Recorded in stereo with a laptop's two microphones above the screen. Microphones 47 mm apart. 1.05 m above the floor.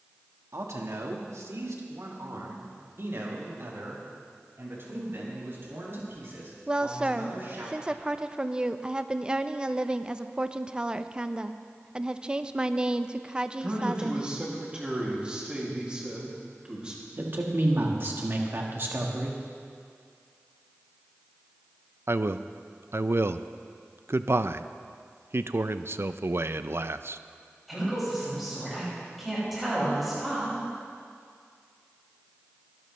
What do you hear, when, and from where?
0.5 s a man speaking: 70° right (ahead or behind), 1.5 m; by 7.7 s 45° right (ahead or behind), 9 m
6.7 s a woman speaking: 20° right (ahead or behind), 0.7 m
13.6 s a man speaking: 20° right (ahead or behind), 2.5 m
17.2 s a man speaking: 45° right (ahead or behind), 1.5 m
22.1 s a man speaking: 55° right (ahead or behind), 0.5 m
27.7 s a woman speaking: 5° right (ahead or behind), 6 m